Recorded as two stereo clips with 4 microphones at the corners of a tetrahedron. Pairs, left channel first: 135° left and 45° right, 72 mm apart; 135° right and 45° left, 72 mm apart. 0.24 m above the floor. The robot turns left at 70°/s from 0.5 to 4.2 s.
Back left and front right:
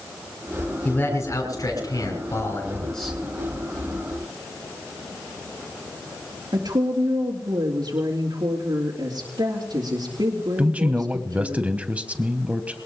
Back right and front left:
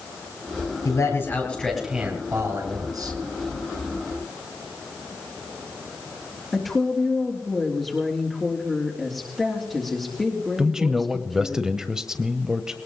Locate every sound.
0.8 s a man speaking: 155° right, 3.5 m; by 3.2 s 40° left, 3.5 m
6.5 s a woman speaking: 45° right, 3.5 m
10.6 s a man speaking: 20° right, 1.0 m